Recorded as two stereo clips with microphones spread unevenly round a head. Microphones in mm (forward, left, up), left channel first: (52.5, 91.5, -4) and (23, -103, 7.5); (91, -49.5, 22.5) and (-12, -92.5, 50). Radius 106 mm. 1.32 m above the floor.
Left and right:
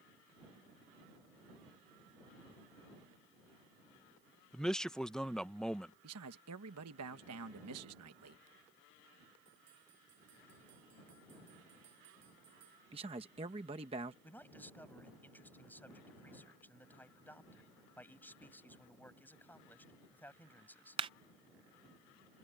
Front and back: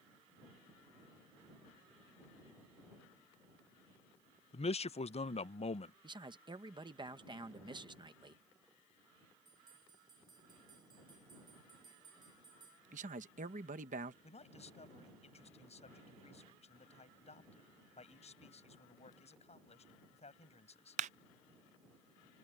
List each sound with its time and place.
4.5 s a man speaking: 5° right
6.0 s a man speaking: 105° right
9.4 s a bell: 110° right
12.9 s a man speaking: 165° right
14.2 s a man speaking: straight ahead
21.0 s a clap: 165° right